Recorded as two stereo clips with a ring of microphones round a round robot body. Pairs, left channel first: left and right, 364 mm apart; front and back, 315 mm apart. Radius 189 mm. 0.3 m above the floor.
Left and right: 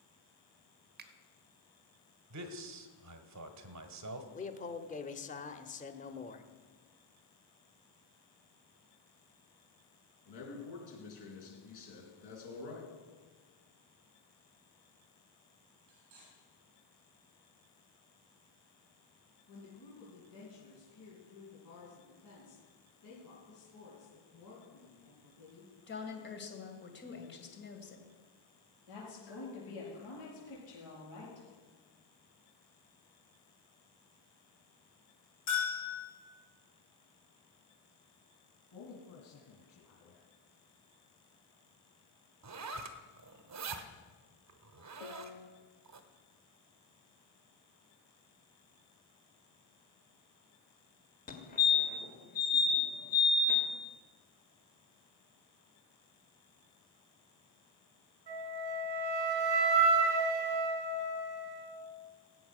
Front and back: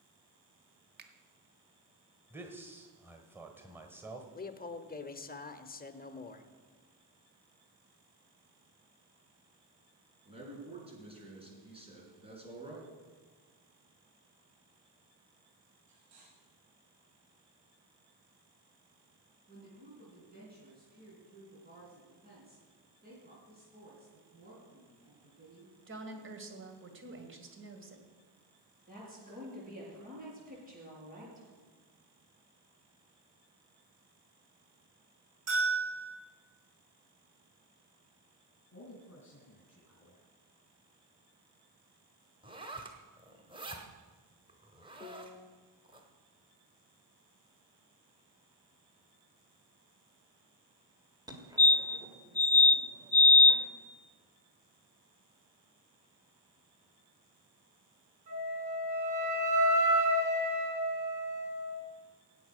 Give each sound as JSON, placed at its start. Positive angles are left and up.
{"t": 1.0, "sound": "a finger snap", "azimuth_deg": -140, "distance_m": 1.0}
{"t": 2.3, "sound": "a man speaking", "azimuth_deg": -100, "distance_m": 1.3}
{"t": 4.3, "sound": "a man speaking", "azimuth_deg": 40, "distance_m": 1.0}
{"t": 10.2, "sound": "a man speaking", "azimuth_deg": 110, "distance_m": 4.5}
{"t": 15.9, "sound": "cutlery clinking", "azimuth_deg": -130, "distance_m": 8.0}
{"t": 19.5, "sound": "a woman speaking", "azimuth_deg": 120, "distance_m": 4.5}
{"t": 25.9, "sound": "a woman speaking", "azimuth_deg": 140, "distance_m": 2.0}
{"t": 28.9, "sound": "a woman speaking", "azimuth_deg": 115, "distance_m": 7.5}
{"t": 35.5, "sound": "a bell", "azimuth_deg": 140, "distance_m": 5.0}
{"t": 38.7, "sound": "a man speaking", "azimuth_deg": 50, "distance_m": 3.0}
{"t": 42.4, "sound": "a zipper", "azimuth_deg": -110, "distance_m": 1.2}
{"t": 45.0, "sound": "a piano", "azimuth_deg": 80, "distance_m": 1.9}
{"t": 51.3, "sound": "a fire alarm", "azimuth_deg": 120, "distance_m": 1.9}
{"t": 58.3, "sound": "a flute", "azimuth_deg": -110, "distance_m": 2.5}